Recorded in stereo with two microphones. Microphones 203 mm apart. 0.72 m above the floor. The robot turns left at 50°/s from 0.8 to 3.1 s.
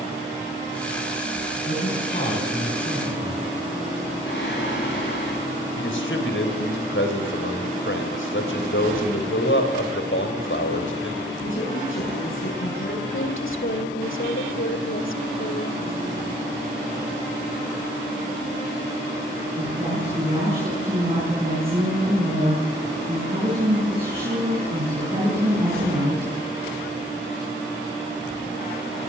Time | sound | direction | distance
1.7 | a man speaking | 65° left | 5.5 m
4.3 | singing | 60° left (ahead or behind) | 9 m
5.8 | a man speaking | 75° left (ahead or behind) | 3.5 m
11.4 | a woman speaking | 75° left (ahead or behind) | 9 m
13.1 | a woman speaking | 80° left | 2.5 m
19.6 | a woman speaking | 30° right (ahead or behind) | 7.5 m